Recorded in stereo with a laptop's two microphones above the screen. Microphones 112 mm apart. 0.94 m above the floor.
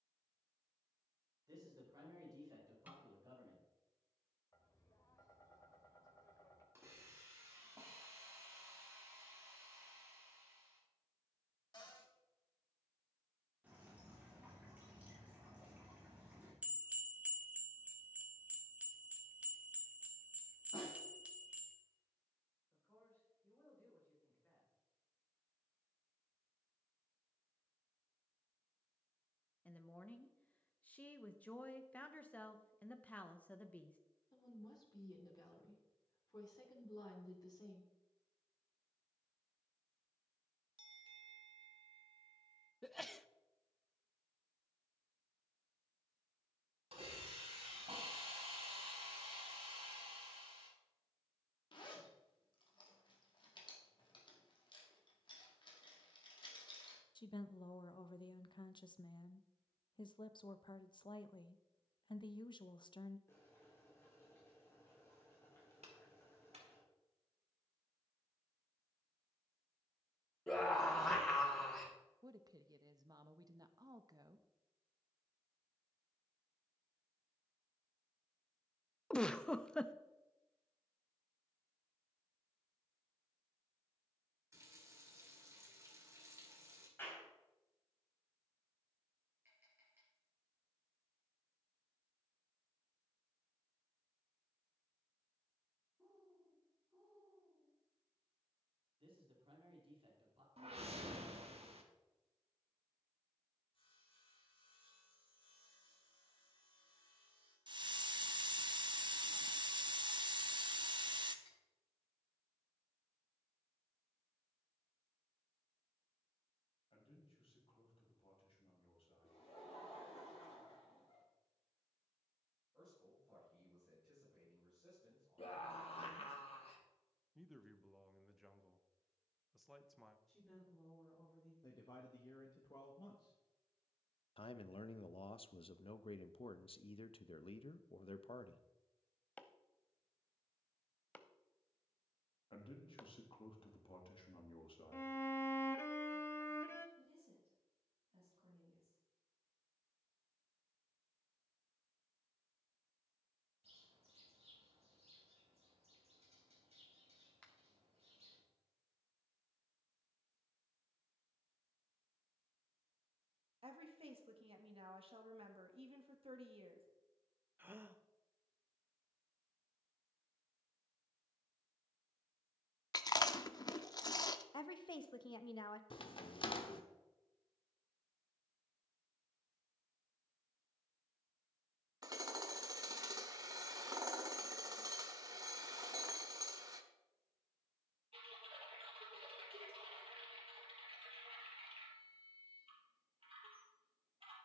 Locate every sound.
1.5 s a man speaking: 40° right (ahead or behind), 4.5 m; by 3.6 s 35° right (ahead or behind), 6 m
2.9 s a snare drum: 15° right (ahead or behind), 2.5 m
4.5 s tapping: 30° left (ahead or behind), 1.9 m
6.8 s a hiss: 25° right (ahead or behind), 2 m
11.7 s a cupboard door: 45° left (ahead or behind), 4 m
13.6 s dripping: 15° right (ahead or behind), 3 m
16.6 s a bell: 10° right (ahead or behind), 1.5 m
20.7 s a snare drum: 45° left (ahead or behind), 4 m
22.7 s a man speaking: 20° left (ahead or behind), 4.5 m
29.6 s a woman speaking: 15° left (ahead or behind), 0.8 m
34.3 s a woman speaking: 40° left (ahead or behind), 2.5 m
40.8 s a bell: 50° right (ahead or behind), 1.3 m
42.8 s a sneeze: centre (ahead or behind), 0.5 m
46.9 s a hiss: 80° right, 6 m
51.7 s a zipper: 50° left (ahead or behind), 2.0 m
57.1 s a woman speaking: 50° left (ahead or behind), 0.6 m
63.3 s boiling: 25° left (ahead or behind), 3.5 m
65.8 s a clap: 80° right, 2.5 m
70.5 s a scream: 15° left (ahead or behind), 3 m
72.2 s a woman speaking: 35° right (ahead or behind), 0.9 m
79.1 s a giggle: 10° left (ahead or behind), 0.6 m
84.5 s a running tap: 30° right (ahead or behind), 2.5 m
87.0 s a clap: 20° left (ahead or behind), 4.5 m
89.5 s tapping: 20° right (ahead or behind), 5.5 m
96.0 s a bird: 5° right (ahead or behind), 5 m
99.0 s a man speaking: 55° right (ahead or behind), 2 m
100.6 s a whoosh: 70° right (ahead or behind), 1.4 m
103.7 s sawing: 55° left (ahead or behind), 3 m
107.7 s a hiss: 45° right (ahead or behind), 0.5 m
111.5 s cutlery clinking: 55° left (ahead or behind), 3 m
116.9 s a man speaking: 65° left (ahead or behind), 4.5 m
119.2 s laughter: 75° left (ahead or behind), 3.5 m
122.7 s a man speaking: 15° right (ahead or behind), 5 m
125.4 s a scream: 65° left (ahead or behind), 2.5 m
127.3 s a man speaking: centre (ahead or behind), 0.7 m
130.3 s a woman speaking: centre (ahead or behind), 3 m
131.6 s a man speaking: 40° left (ahead or behind), 1.4 m
134.4 s a man speaking: 60° left (ahead or behind), 0.5 m
139.4 s chopping: 15° left (ahead or behind), 0.9 m
142.5 s a man speaking: 55° left (ahead or behind), 2.0 m
144.9 s a violin: 25° left (ahead or behind), 0.6 m
147.0 s a woman speaking: 75° right (ahead or behind), 5.5 m
153.6 s a bird: 80° right, 3 m
157.4 s a finger snap: 10° left (ahead or behind), 2 m
163.6 s a woman speaking: 60° right (ahead or behind), 1.4 m
167.6 s a gasp: 20° right (ahead or behind), 0.6 m
172.9 s chewing: 40° left (ahead or behind), 0.5 m
174.5 s a woman speaking: 45° left (ahead or behind), 0.8 m
175.9 s a crack: 55° left (ahead or behind), 0.9 m
182.0 s hammering: 35° right (ahead or behind), 0.7 m
188.1 s typing on a keyboard: 65° right (ahead or behind), 3.5 m